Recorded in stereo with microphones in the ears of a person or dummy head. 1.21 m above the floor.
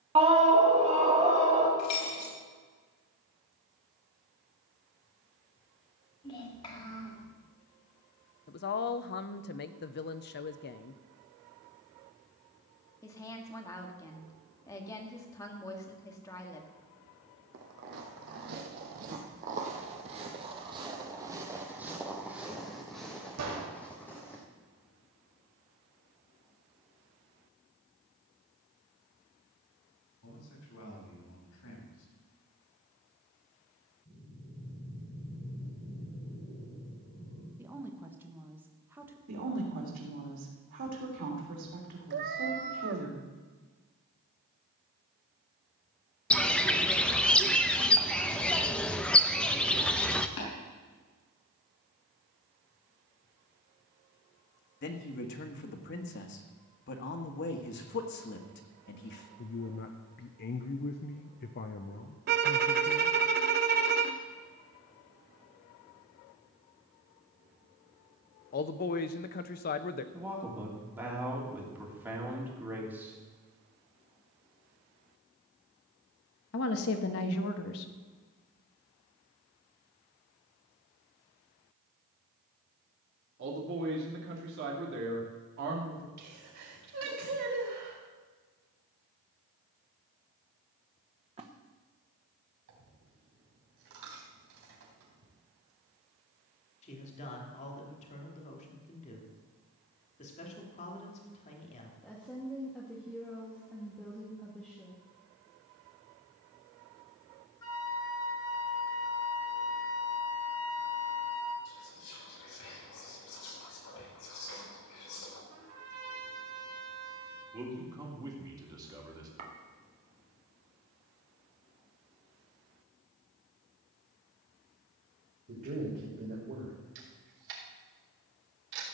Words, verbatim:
It was all hum to make the villain show his game. His hands went out again, and again his tongue moistened his dry lip. Homosexuality among trans. The only question was how to the only question was how to account for spectacles so peculiar. Then he returned for the princess, but on the way his foot slipped, and he... You will not be angry with me if I am wrong. All the boys in the countryside were there. The Wogglebug bowed with profound grace. I want to save the Nyjorders. All the boys in the countryside were there, armed with... She has done all that maternal devotion can do. The special providence of a tiny elf. The ascending of the heroes and the building of the ship. Will you come with me to discover this? The drink had been at work.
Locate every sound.
0.1 s a scream: 25° right (ahead or behind), 0.8 m; by 1.7 s 30° right (ahead or behind), 2 m
1.8 s keys jangling: 45° left (ahead or behind), 5 m
6.2 s a child speaking: 20° left (ahead or behind), 3 m
8.5 s a woman speaking: 50° left (ahead or behind), 0.7 m
13.0 s a woman speaking: 15° left (ahead or behind), 1.8 m
17.5 s footsteps: 60° right (ahead or behind), 2.5 m; by 24.4 s 10° left (ahead or behind), 3 m
23.4 s a gunshot: 80° right, 3 m
30.2 s a man speaking: 75° left (ahead or behind), 6.5 m
34.0 s breathing: 40° left (ahead or behind), 5.5 m
37.6 s a woman speaking: 10° right (ahead or behind), 1.5 m
39.3 s a woman speaking: 65° right (ahead or behind), 3.5 m
42.1 s a cat meowing: 55° right (ahead or behind), 0.8 m
46.3 s a bird: 5° left (ahead or behind), 0.7 m
50.4 s tapping: 75° left (ahead or behind), 5.5 m
54.8 s a man speaking: 50° left (ahead or behind), 1.5 m
59.4 s a man speaking: 50° left (ahead or behind), 0.7 m
62.3 s a violin: 50° right (ahead or behind), 0.6 m
68.5 s a man speaking: 45° left (ahead or behind), 0.8 m
70.1 s a man speaking: 10° right (ahead or behind), 3 m
76.5 s a woman speaking: 60° left (ahead or behind), 1.3 m
83.4 s a man speaking: 55° right (ahead or behind), 2.5 m
86.2 s a sneeze: 45° right (ahead or behind), 4 m
91.4 s a splash: 30° right (ahead or behind), 1.1 m
92.7 s a dropped coin: 70° right (ahead or behind), 3.5 m
96.8 s a man speaking: 35° left (ahead or behind), 3 m
102.0 s a woman speaking: 5° left (ahead or behind), 1.7 m
107.6 s a flute: 20° left (ahead or behind), 2 m
111.7 s whispering: 70° left (ahead or behind), 7.5 m
115.5 s a trumpet: 75° right (ahead or behind), 4.5 m
117.5 s a man speaking: 20° right (ahead or behind), 3 m
119.4 s a clink: 40° right (ahead or behind), 2.0 m
125.5 s a man speaking: 50° right (ahead or behind), 3 m
127.0 s a camera shutter: 55° right (ahead or behind), 4 m